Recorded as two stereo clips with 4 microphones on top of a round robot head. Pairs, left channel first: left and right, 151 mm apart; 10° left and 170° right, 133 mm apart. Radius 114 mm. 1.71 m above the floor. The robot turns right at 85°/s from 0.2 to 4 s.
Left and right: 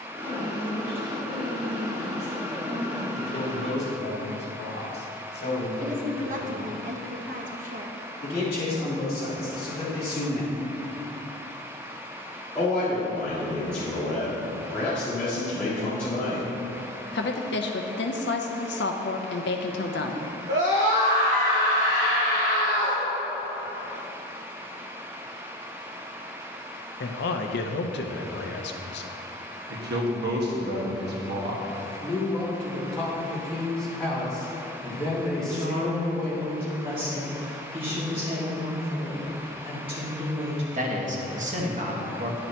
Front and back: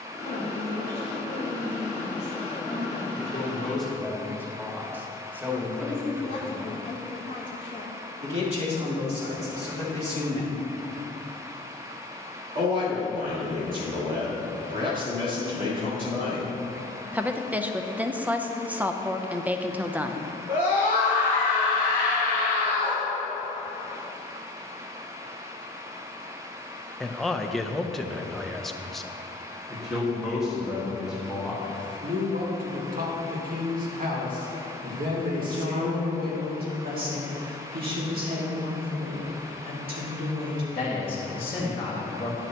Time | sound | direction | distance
0.2 | a woman speaking | 125° right | 3 m
3.1 | a man speaking | 40° left | 2 m
5.8 | a woman speaking | 55° right | 1.2 m
8.2 | a man speaking | 150° left | 3 m
12.6 | a man speaking | 175° left | 1.9 m
17.1 | a woman speaking | 110° left | 0.5 m
20.5 | a scream | 110° right | 1.4 m
27.0 | a man speaking | 95° left | 0.6 m
29.7 | a man speaking | 85° right | 1.3 m
31.7 | a man speaking | 175° left | 1.7 m
35.3 | a woman speaking | 155° right | 1.9 m
40.7 | a man speaking | 55° right | 1.4 m